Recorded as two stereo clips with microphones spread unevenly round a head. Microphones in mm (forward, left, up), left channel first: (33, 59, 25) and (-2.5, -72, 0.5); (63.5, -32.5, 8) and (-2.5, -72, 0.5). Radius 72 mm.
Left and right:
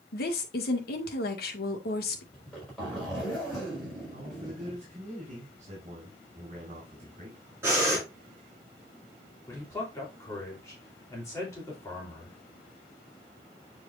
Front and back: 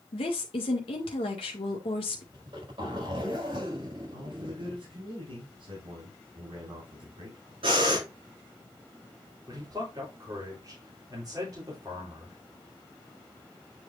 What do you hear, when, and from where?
0.1 s a woman speaking: 60° left, 1.9 m
2.3 s a zipper: 160° left, 5 m
4.1 s a man speaking: 155° right, 4 m
7.6 s breathing: straight behind, 6 m
9.5 s a man speaking: 145° left, 3.5 m